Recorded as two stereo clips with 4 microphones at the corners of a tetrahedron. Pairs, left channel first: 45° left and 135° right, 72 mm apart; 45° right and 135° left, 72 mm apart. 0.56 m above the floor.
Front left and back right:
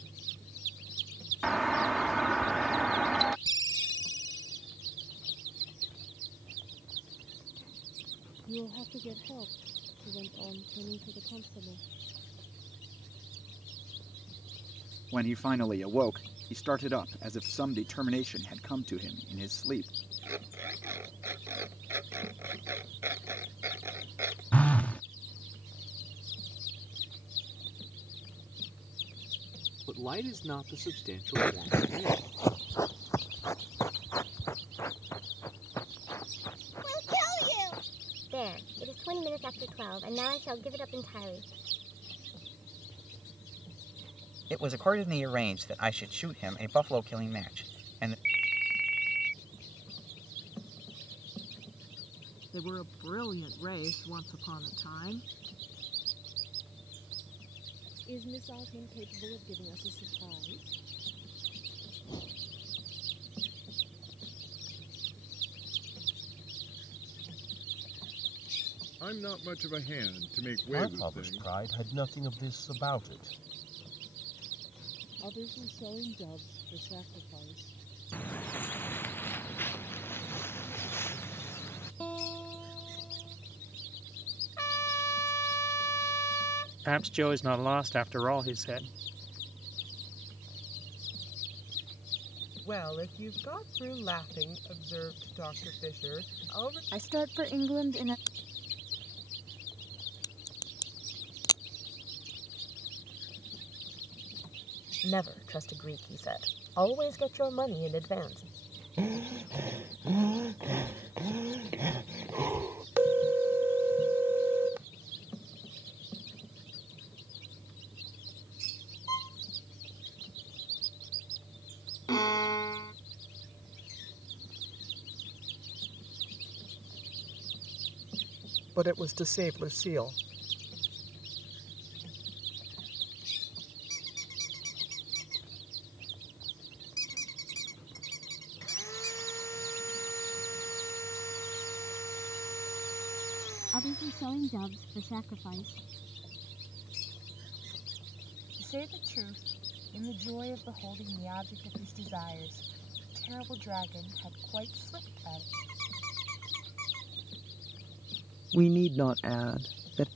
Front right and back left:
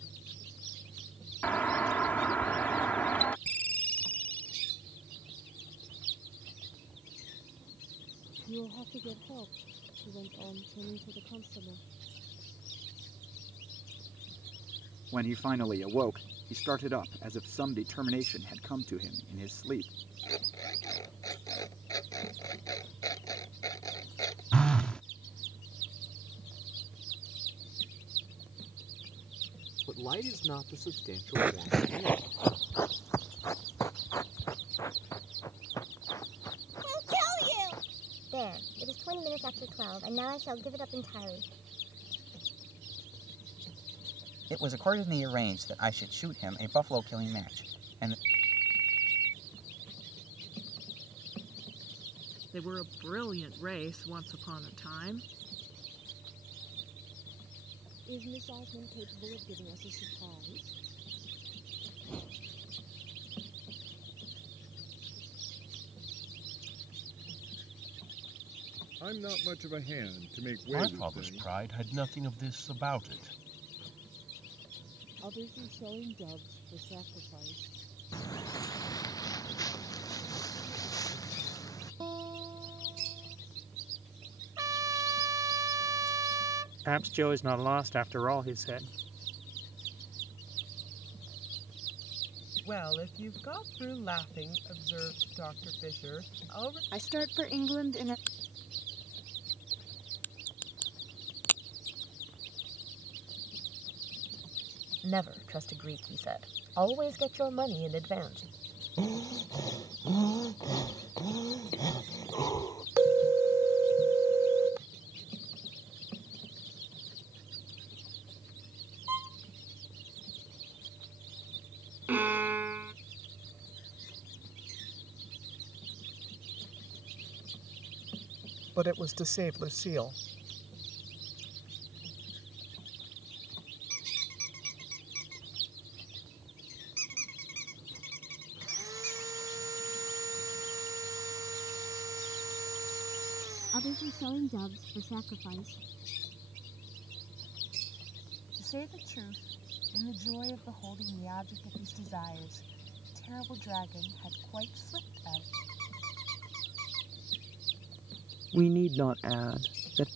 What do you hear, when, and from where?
1.4 s a doorbell: 40° right
3.5 s a ringtone: 25° left
8.5 s a woman speaking: 15° right
15.1 s a man speaking: 125° left
20.2 s an alarm clock: 80° right
24.5 s a phone buzzing: 10° left
29.9 s a man speaking: 35° right
31.4 s running footsteps: 115° left; by 37.8 s 5° right
36.8 s a shout: 85° left
38.3 s a woman speaking: 160° left
44.5 s a man speaking: 150° left
48.2 s a ringtone: 140° left
52.5 s a woman speaking: 40° left
58.1 s a woman speaking: 100° left
62.0 s a whoosh: 30° left
69.0 s a man speaking: 100° left
70.7 s a man speaking: 50° left
75.2 s a woman speaking: 85° left
78.1 s footsteps: 20° right; by 81.9 s 10° right
82.0 s a guitar: 120° left
84.6 s a trumpet: 95° left
86.8 s a man speaking: 155° left
92.7 s a woman speaking: 5° left
96.9 s a woman speaking: 125° right
98.3 s a crack: 20° left
105.0 s a woman speaking: 85° left
109.0 s breathing: 80° right
113.0 s a phone ringing: 175° left
119.1 s a violin: 75° left
122.1 s a violin: 70° left
128.8 s a woman speaking: 175° left
133.9 s a squeak: 10° left
138.6 s sawing: 95° left
143.7 s a woman speaking: 10° right
148.6 s a woman speaking: 80° right
155.5 s a squeak: 5° right
158.5 s a woman speaking: 110° left